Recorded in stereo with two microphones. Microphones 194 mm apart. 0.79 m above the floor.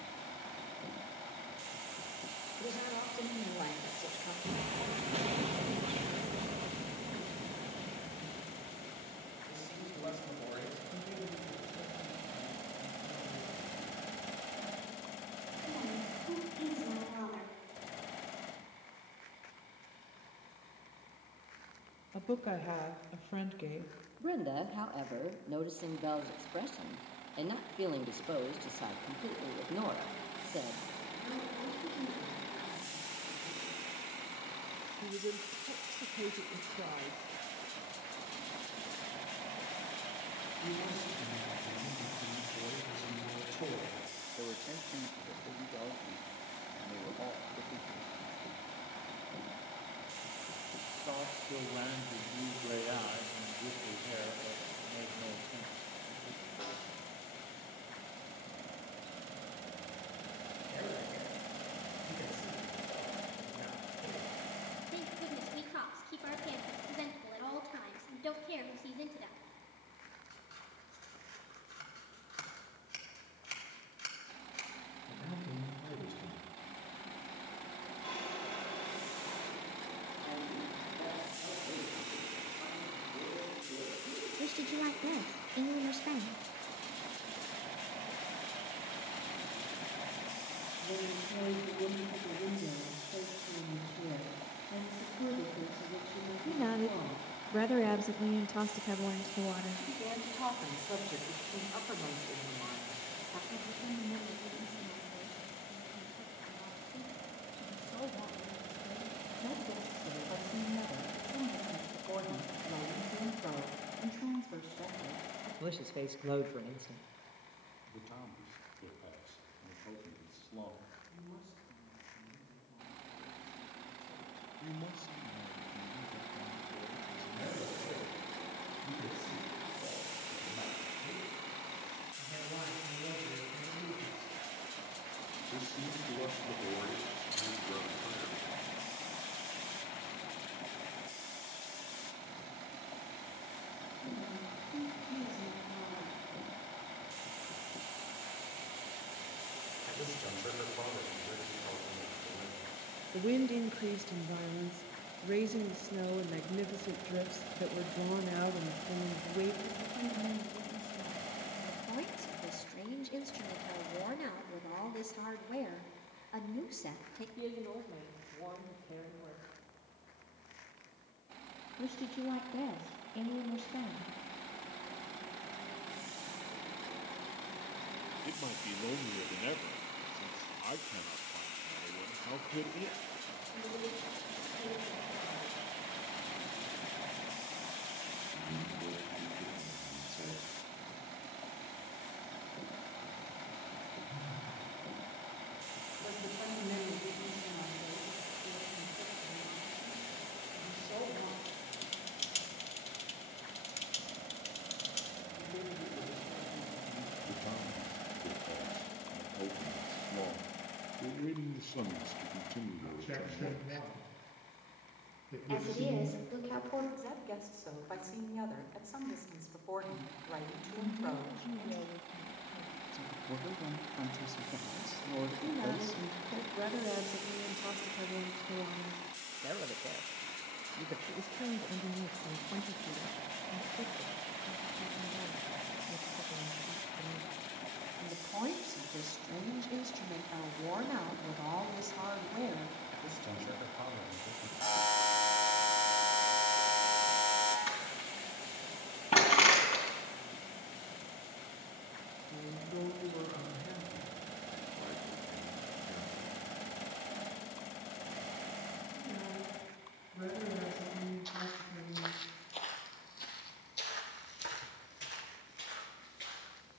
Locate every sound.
2.6 s a woman speaking: 45° left (ahead or behind), 1.8 m
4.4 s an explosion: 35° right (ahead or behind), 0.6 m
9.5 s a man speaking: 40° left (ahead or behind), 3 m
10.9 s a man speaking: 80° left, 7 m
15.7 s a woman speaking: 60° left (ahead or behind), 5.5 m
22.1 s a woman speaking: 35° left (ahead or behind), 1.1 m
24.2 s a woman speaking: 30° right (ahead or behind), 0.9 m
31.2 s a woman speaking: 80° left, 6.5 m
35.0 s a woman speaking: 45° right (ahead or behind), 0.7 m
40.6 s a man speaking: 65° left (ahead or behind), 2.5 m
44.4 s a man speaking: 5° left (ahead or behind), 0.7 m
50.9 s a man speaking: 30° right (ahead or behind), 1.3 m
56.6 s a snare drum: 30° left (ahead or behind), 2.5 m
60.7 s a man speaking: 50° left (ahead or behind), 3.5 m
64.9 s a woman speaking: 65° left (ahead or behind), 1.6 m
70.3 s scissors: 60° left (ahead or behind), 2.5 m
75.1 s a man speaking: 65° left (ahead or behind), 3 m
78.0 s a drawer: 30° left (ahead or behind), 3.5 m
80.2 s a man speaking: 75° left (ahead or behind), 6 m
84.4 s a woman speaking: 55° right (ahead or behind), 0.7 m
90.8 s a woman speaking: 60° left (ahead or behind), 1.7 m
96.5 s a woman speaking: 5° left (ahead or behind), 0.8 m
99.8 s a woman speaking: 10° left (ahead or behind), 1.9 m
103.5 s a woman speaking: 30° left (ahead or behind), 1.3 m
109.4 s a woman speaking: 20° left (ahead or behind), 1.8 m
115.6 s a man speaking: 25° right (ahead or behind), 0.6 m
117.9 s a man speaking: 35° left (ahead or behind), 1.8 m
121.1 s a man speaking: 65° left (ahead or behind), 4.5 m
124.6 s a man speaking: 50° left (ahead or behind), 0.8 m
127.3 s a man speaking: 35° left (ahead or behind), 6 m
132.2 s a man speaking: 55° left (ahead or behind), 5.5 m
135.5 s a man speaking: 25° left (ahead or behind), 2 m
137.3 s keys jangling: 35° left (ahead or behind), 1.6 m
144.0 s a woman speaking: 45° left (ahead or behind), 6.5 m
149.9 s a man speaking: 30° left (ahead or behind), 3 m
153.1 s a woman speaking: 55° right (ahead or behind), 0.6 m
159.6 s a woman speaking: 45° right (ahead or behind), 1.3 m
161.6 s a woman speaking: 55° left (ahead or behind), 1.3 m
167.4 s a woman speaking: 20° left (ahead or behind), 1.8 m
171.8 s a woman speaking: 35° left (ahead or behind), 1.0 m
178.2 s a man speaking: 40° left (ahead or behind), 0.6 m
183.5 s a woman speaking: 30° left (ahead or behind), 3.5 m
188.3 s a man speaking: 40° right (ahead or behind), 1.5 m
194.1 s a phone buzzing: 75° left (ahead or behind), 3.5 m
196.0 s a woman speaking: 65° left (ahead or behind), 3 m
201.4 s typing on a keyboard: 35° left (ahead or behind), 0.9 m
205.4 s a man speaking: 45° left (ahead or behind), 7 m
207.2 s a man speaking: 50° left (ahead or behind), 1.0 m
212.8 s a man speaking: 70° left (ahead or behind), 6.5 m
215.5 s a woman speaking: 30° left (ahead or behind), 2.5 m
217.0 s a woman speaking: 10° left (ahead or behind), 2.5 m
220.8 s a woman speaking: 50° left (ahead or behind), 0.6 m
222.9 s a woman speaking: 15° right (ahead or behind), 1.0 m
225.4 s a woman speaking: 20° right (ahead or behind), 1.3 m
229.4 s a man speaking: 20° right (ahead or behind), 0.6 m
231.1 s a woman speaking: 10° left (ahead or behind), 0.5 m
238.0 s a woman speaking: 20° right (ahead or behind), 1.4 m
242.9 s a man speaking: 45° right (ahead or behind), 1.4 m
244.6 s a buzzer: 30° left (ahead or behind), 2 m
247.7 s crushing: 35° left (ahead or behind), 3.5 m
252.3 s a man speaking: 75° left (ahead or behind), 1.9 m
258.9 s a woman speaking: 75° left (ahead or behind), 6.5 m
261.2 s footsteps: centre (ahead or behind), 1.6 m; by 266.8 s 65° left (ahead or behind), 3.5 m